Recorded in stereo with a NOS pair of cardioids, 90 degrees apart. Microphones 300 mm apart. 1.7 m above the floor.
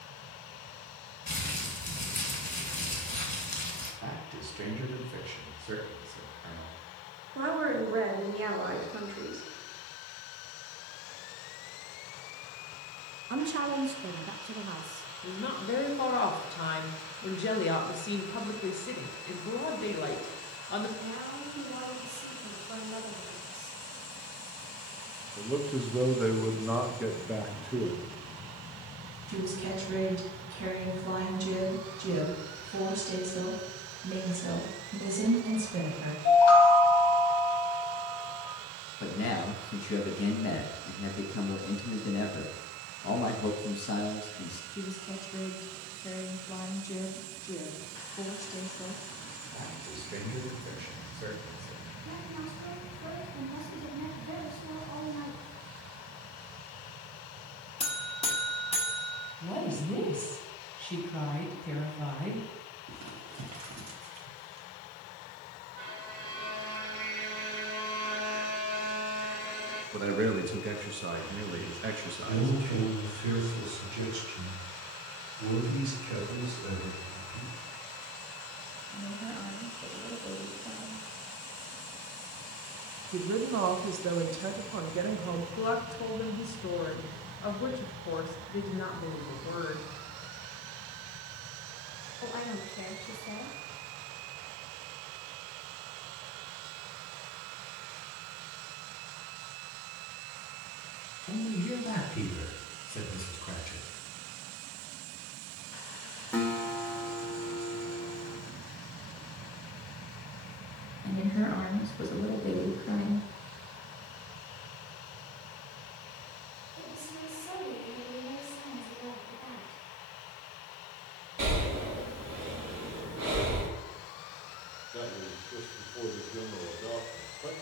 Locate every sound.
1.3 s crumpling: 25° left, 1.4 m
4.0 s a man speaking: 60° right, 1.3 m
7.3 s a woman speaking: 45° right, 1.0 m
13.3 s a woman speaking: 40° right, 0.6 m
15.2 s a woman speaking: 40° left, 0.8 m
21.0 s a woman speaking: 65° right, 1.4 m
25.4 s a man speaking: straight ahead, 0.6 m
29.3 s a woman speaking: 60° right, 1.7 m
36.2 s a chime: 55° left, 0.8 m
39.0 s a man speaking: 55° left, 0.9 m
44.7 s a woman speaking: 10° left, 0.9 m
49.5 s a man speaking: 35° right, 1.1 m
52.0 s a woman speaking: 60° right, 1.0 m
57.8 s a buzzer: 20° left, 0.7 m
59.4 s a woman speaking: 5° left, 1.2 m
62.9 s crumpling: 55° right, 1.1 m
65.8 s a violin: 60° right, 1.6 m
69.9 s a man speaking: 40° right, 0.7 m
72.3 s a man speaking: 70° right, 1.8 m
78.9 s a woman speaking: 10° right, 1.1 m
83.1 s a woman speaking: 60° right, 0.5 m
85.5 s a woman speaking: 50° left, 0.7 m
92.2 s a woman speaking: 65° left, 0.8 m
101.3 s a man speaking: 30° left, 1.2 m
106.3 s a guitar: 5° left, 0.7 m
111.0 s a woman speaking: 35° left, 1.0 m
116.8 s a woman speaking: 70° right, 1.8 m
121.4 s breathing: 60° right, 1.6 m
124.9 s a man speaking: 15° left, 1.0 m